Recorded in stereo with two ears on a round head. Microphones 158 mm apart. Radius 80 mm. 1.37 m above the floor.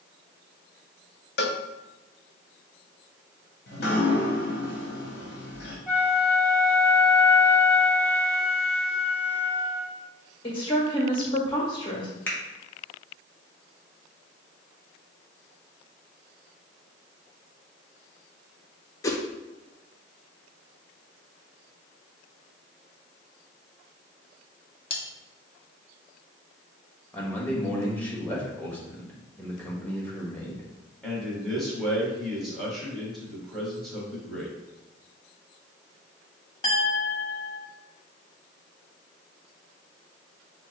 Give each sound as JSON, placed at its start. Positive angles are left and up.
{"t": 1.4, "sound": "a cowbell", "side_deg": 65, "distance_m": 0.5}
{"t": 3.7, "sound": "dripping", "side_deg": 55, "distance_m": 1.2}
{"t": 5.9, "sound": "a flute", "side_deg": -5, "distance_m": 1.5}
{"t": 10.4, "sound": "a woman speaking", "side_deg": 20, "distance_m": 1.4}
{"t": 12.3, "sound": "a finger snap", "side_deg": 10, "distance_m": 1.5}
{"t": 19.0, "sound": "a whoosh", "side_deg": 15, "distance_m": 0.5}
{"t": 24.9, "sound": "cutlery clinking", "side_deg": 30, "distance_m": 0.8}
{"t": 27.1, "sound": "a man speaking", "side_deg": 10, "distance_m": 1.4}
{"t": 31.0, "sound": "a man speaking", "side_deg": 0, "distance_m": 1.4}
{"t": 36.6, "sound": "a clink", "side_deg": 25, "distance_m": 1.1}